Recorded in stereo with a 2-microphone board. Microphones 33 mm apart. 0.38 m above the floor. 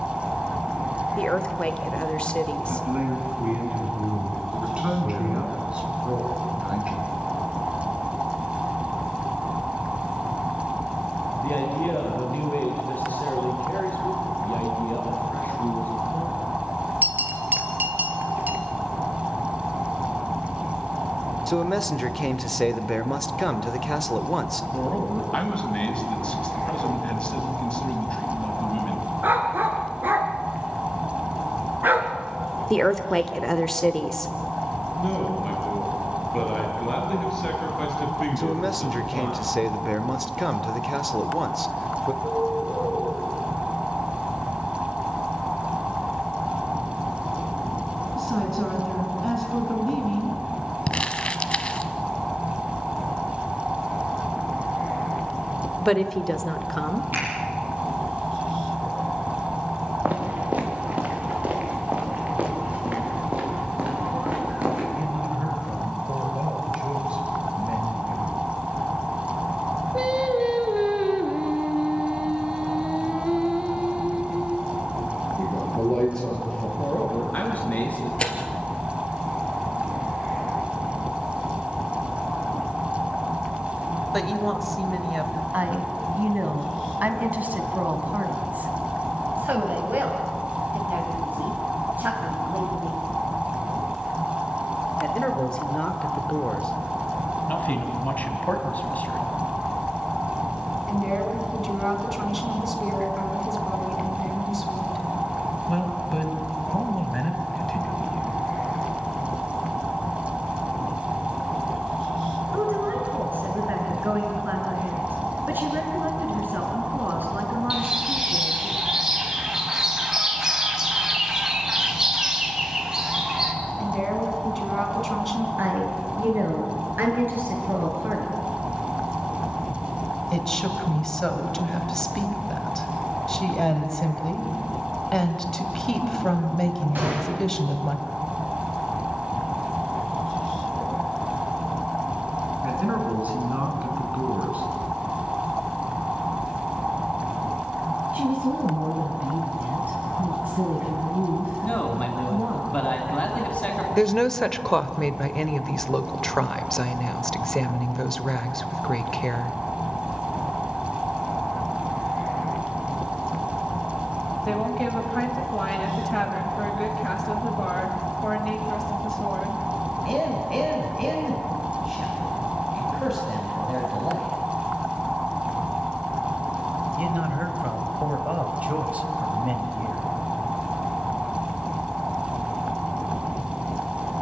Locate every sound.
1.2 s a woman speaking: 35° left (ahead or behind), 1.1 m
2.7 s a man speaking: 50° right (ahead or behind), 4 m
4.5 s a man speaking: 30° right (ahead or behind), 4.5 m
11.4 s a man speaking: 65° left (ahead or behind), 5.5 m
17.0 s a bell: 70° right (ahead or behind), 1.4 m
21.5 s a man speaking: 5° left (ahead or behind), 1.0 m
24.7 s a man speaking: 30° left (ahead or behind), 3 m
29.2 s a dog barking: 75° right (ahead or behind), 2.5 m
32.7 s a woman speaking: 10° left (ahead or behind), 0.8 m
35.0 s a man speaking: 15° left (ahead or behind), 6 m
38.4 s a man speaking: 5° right (ahead or behind), 1.0 m
42.2 s a bird: 30° left (ahead or behind), 7 m
48.1 s a woman speaking: centre (ahead or behind), 3.5 m
50.9 s crumpling: 30° left (ahead or behind), 1.2 m
55.8 s a woman speaking: 10° left (ahead or behind), 1.1 m
57.1 s a finger snap: 65° right (ahead or behind), 8.5 m
60.0 s footsteps: 50° right (ahead or behind), 2.5 m; by 64.8 s 40° right (ahead or behind), 7.5 m
64.9 s a man speaking: 40° right (ahead or behind), 6 m
69.9 s singing: 20° right (ahead or behind), 2.5 m
75.4 s a man speaking: 20° left (ahead or behind), 8.5 m
76.8 s a man speaking: 50° left (ahead or behind), 6.5 m
78.2 s tearing paper: 35° left (ahead or behind), 2.5 m
84.1 s a woman speaking: centre (ahead or behind), 1.9 m
85.5 s a woman speaking: 55° right (ahead or behind), 2.5 m
89.4 s a woman speaking: 65° right (ahead or behind), 2 m
95.0 s a man speaking: 25° left (ahead or behind), 1.5 m
97.5 s a man speaking: 50° left (ahead or behind), 2.5 m
100.9 s a woman speaking: 10° right (ahead or behind), 4.5 m
105.7 s a man speaking: 10° left (ahead or behind), 3 m
112.5 s a woman speaking: 80° right, 4 m
117.7 s a bird: 15° right (ahead or behind), 3 m
123.8 s a woman speaking: 5° left (ahead or behind), 4 m
125.6 s a woman speaking: 80° right, 5.5 m
130.3 s a woman speaking: 15° left (ahead or behind), 2.5 m
136.9 s a gunshot: 60° right (ahead or behind), 8.5 m
142.6 s a man speaking: 50° right (ahead or behind), 4 m
148.1 s a woman speaking: 60° right (ahead or behind), 2.5 m
151.6 s a man speaking: 35° left (ahead or behind), 3.5 m
154.0 s a woman speaking: 15° left (ahead or behind), 1.1 m
164.4 s a woman speaking: 5° left (ahead or behind), 2.5 m
170.1 s a man speaking: 5° right (ahead or behind), 2.5 m
177.0 s a man speaking: 50° right (ahead or behind), 2 m